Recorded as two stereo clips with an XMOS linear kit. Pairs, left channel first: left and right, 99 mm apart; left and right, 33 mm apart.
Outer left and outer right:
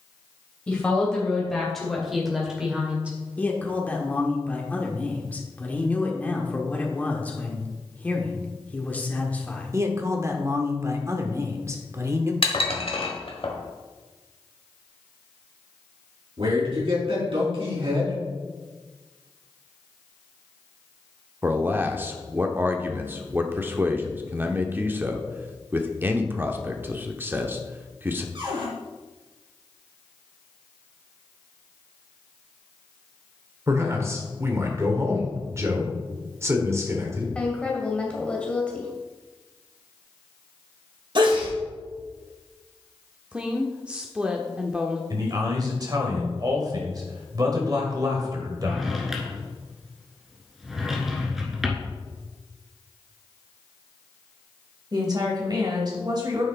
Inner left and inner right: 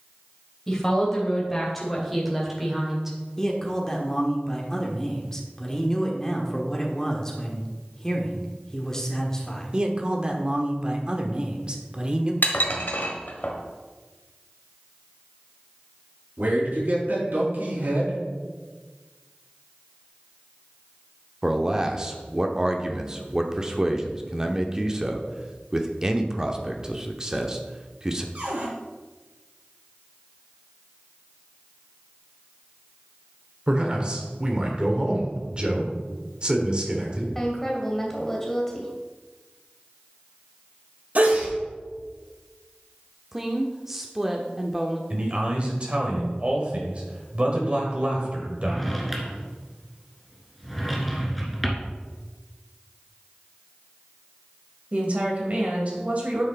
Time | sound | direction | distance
0.7 | a woman speaking | 10° left (ahead or behind) | 2.5 m
3.4 | a man speaking | 15° left (ahead or behind) | 1.4 m
9.7 | a man speaking | 30° right (ahead or behind) | 1.0 m
12.4 | dishes clattering | 65° left (ahead or behind) | 1.4 m
16.4 | a man speaking | 60° right (ahead or behind) | 4 m
21.4 | a man speaking | 20° right (ahead or behind) | 0.8 m
28.4 | a cupboard door | 55° right (ahead or behind) | 3 m
33.7 | a man speaking | 25° right (ahead or behind) | 1.6 m
37.4 | a woman speaking | 10° left (ahead or behind) | 2 m
41.1 | a sneeze | 50° right (ahead or behind) | 2.5 m
43.3 | a woman speaking | 10° right (ahead or behind) | 0.8 m
45.1 | a man speaking | 40° right (ahead or behind) | 2 m
48.6 | a drawer | 5° right (ahead or behind) | 1.7 m
54.9 | a woman speaking | 40° right (ahead or behind) | 2.5 m